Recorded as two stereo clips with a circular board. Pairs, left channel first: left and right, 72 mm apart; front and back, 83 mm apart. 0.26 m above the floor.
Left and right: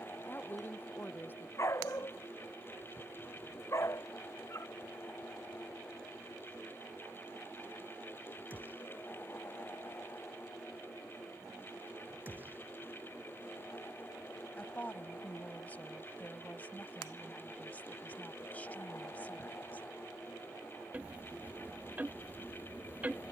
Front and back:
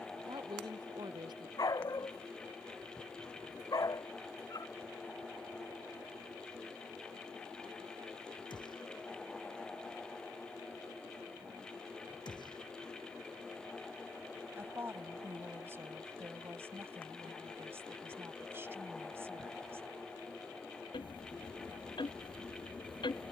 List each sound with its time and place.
0.2 s a woman speaking: 150° left
1.6 s a dog barking: 40° left
8.5 s a gunshot: 25° right
14.6 s a woman speaking: 145° left
20.9 s ticking: 20° right